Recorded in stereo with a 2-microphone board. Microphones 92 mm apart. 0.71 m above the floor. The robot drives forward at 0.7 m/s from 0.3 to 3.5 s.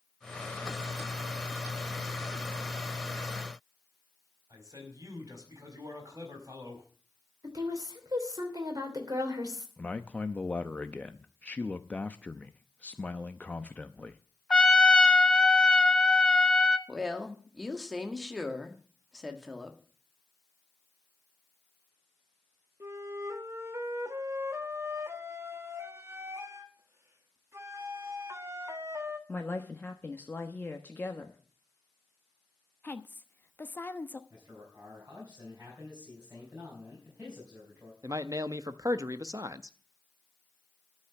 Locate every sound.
4.5 s a man speaking: 40° right (ahead or behind), 4.5 m
7.4 s a woman speaking: 45° right (ahead or behind), 3 m
9.8 s a man speaking: 15° left (ahead or behind), 0.6 m
14.5 s a trumpet: 10° left (ahead or behind), 0.7 m
16.9 s a woman speaking: 5° right (ahead or behind), 1.6 m
22.8 s a flute: 35° right (ahead or behind), 1.3 m
29.3 s a woman speaking: 25° left (ahead or behind), 1.1 m
32.8 s a woman speaking: 25° left (ahead or behind), 0.8 m
34.3 s a man speaking: 25° right (ahead or behind), 4.5 m
38.0 s a man speaking: 40° right (ahead or behind), 0.6 m